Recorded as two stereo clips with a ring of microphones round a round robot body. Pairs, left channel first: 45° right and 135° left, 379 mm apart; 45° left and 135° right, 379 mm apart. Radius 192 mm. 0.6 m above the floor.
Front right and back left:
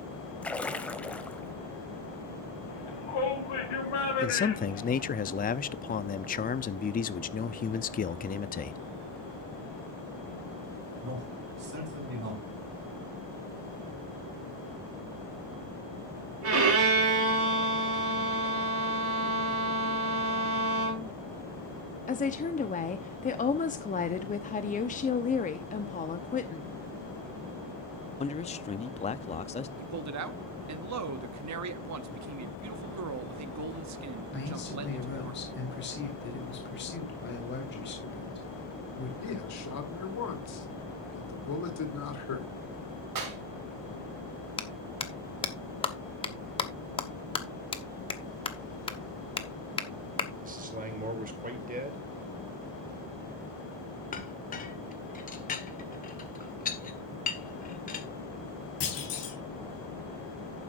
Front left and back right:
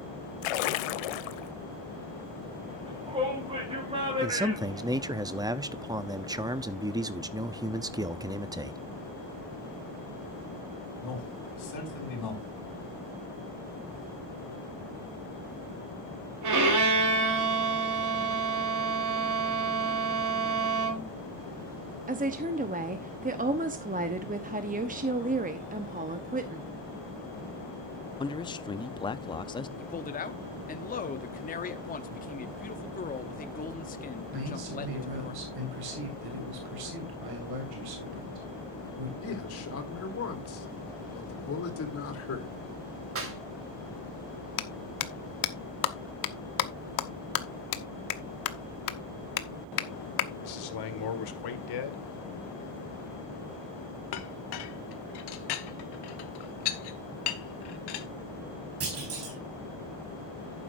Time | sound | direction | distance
0.4 | a splash | 40° left | 0.7 m
2.7 | a shout | 60° right | 6 m
4.2 | a man speaking | 70° right | 0.6 m
11.0 | a man speaking | 75° left | 5 m
16.4 | a violin | 175° right | 3.5 m
22.1 | a woman speaking | 90° right | 0.8 m
28.2 | a man speaking | 10° right | 0.5 m
29.8 | a man speaking | 105° left | 0.8 m
34.3 | a man speaking | 105° right | 2.5 m
39.2 | a man speaking | 5° right | 2.5 m
43.1 | a clap | 170° left | 3.5 m
44.6 | a clap | 30° left | 1.1 m
50.4 | a man speaking | 65° left | 1.9 m
54.1 | a clink | 25° left | 1.4 m
58.8 | a clunk | 80° right | 4 m